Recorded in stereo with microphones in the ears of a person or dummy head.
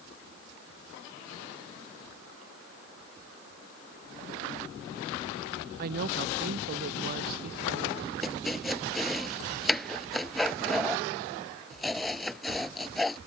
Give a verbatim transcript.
I know how painful it was, he said.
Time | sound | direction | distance
5.8 | a woman speaking | 55° right (ahead or behind) | ?
8.2 | chopping | 5° right (ahead or behind) | ?